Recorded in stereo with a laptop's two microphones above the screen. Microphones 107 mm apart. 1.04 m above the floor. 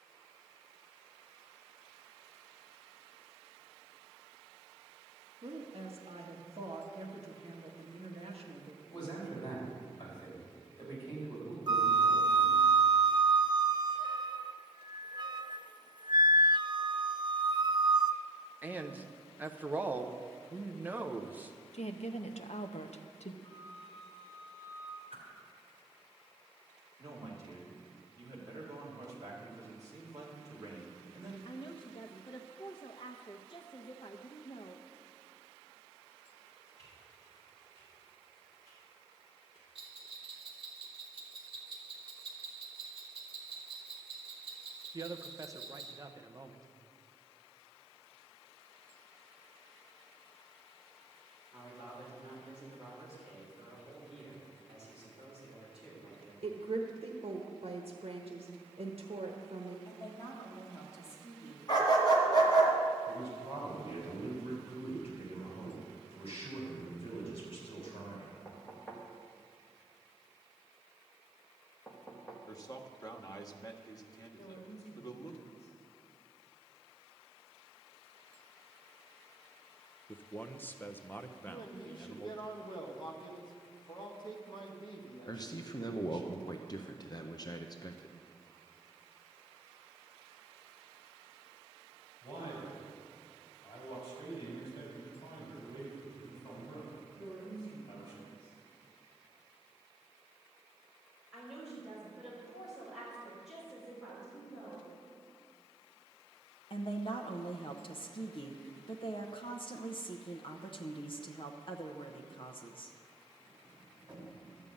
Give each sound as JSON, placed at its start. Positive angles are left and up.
{"t": 5.4, "sound": "a woman speaking", "side_deg": -60, "distance_m": 1.4}
{"t": 8.8, "sound": "a man speaking", "side_deg": 40, "distance_m": 4.5}
{"t": 11.7, "sound": "a flute", "side_deg": -40, "distance_m": 0.7}
{"t": 18.6, "sound": "a man speaking", "side_deg": -15, "distance_m": 0.6}
{"t": 21.7, "sound": "a woman speaking", "side_deg": 75, "distance_m": 0.7}
{"t": 23.4, "sound": "a flute", "side_deg": 35, "distance_m": 4.0}
{"t": 25.1, "sound": "a whoosh", "side_deg": -55, "distance_m": 2.5}
{"t": 27.0, "sound": "a man speaking", "side_deg": -30, "distance_m": 2.5}
{"t": 31.4, "sound": "a woman speaking", "side_deg": 40, "distance_m": 0.8}
{"t": 36.8, "sound": "a whoosh", "side_deg": 30, "distance_m": 4.5}
{"t": 39.8, "sound": "a bell", "side_deg": -50, "distance_m": 2.5}
{"t": 44.9, "sound": "a man speaking", "side_deg": -30, "distance_m": 0.6}
{"t": 51.5, "sound": "a man speaking", "side_deg": -10, "distance_m": 4.0}
{"t": 56.4, "sound": "a woman speaking", "side_deg": -65, "distance_m": 1.2}
{"t": 59.9, "sound": "a woman speaking", "side_deg": 30, "distance_m": 2.0}
{"t": 61.7, "sound": "a dog barking", "side_deg": 40, "distance_m": 2.0}
{"t": 63.1, "sound": "a man speaking", "side_deg": 55, "distance_m": 3.5}
{"t": 68.5, "sound": "knocking", "side_deg": 10, "distance_m": 1.2}
{"t": 72.5, "sound": "a man speaking", "side_deg": 35, "distance_m": 1.2}
{"t": 74.4, "sound": "a woman speaking", "side_deg": 70, "distance_m": 1.6}
{"t": 80.1, "sound": "a man speaking", "side_deg": 15, "distance_m": 0.6}
{"t": 81.4, "sound": "a man speaking", "side_deg": 40, "distance_m": 1.3}
{"t": 85.2, "sound": "a man speaking", "side_deg": 35, "distance_m": 0.5}
{"t": 92.2, "sound": "a man speaking", "side_deg": 50, "distance_m": 5.0}
{"t": 97.2, "sound": "a woman speaking", "side_deg": 50, "distance_m": 5.0}
{"t": 101.3, "sound": "a woman speaking", "side_deg": -5, "distance_m": 4.5}
{"t": 106.7, "sound": "a woman speaking", "side_deg": 45, "distance_m": 0.8}
{"t": 113.4, "sound": "a sliding door", "side_deg": -35, "distance_m": 1.6}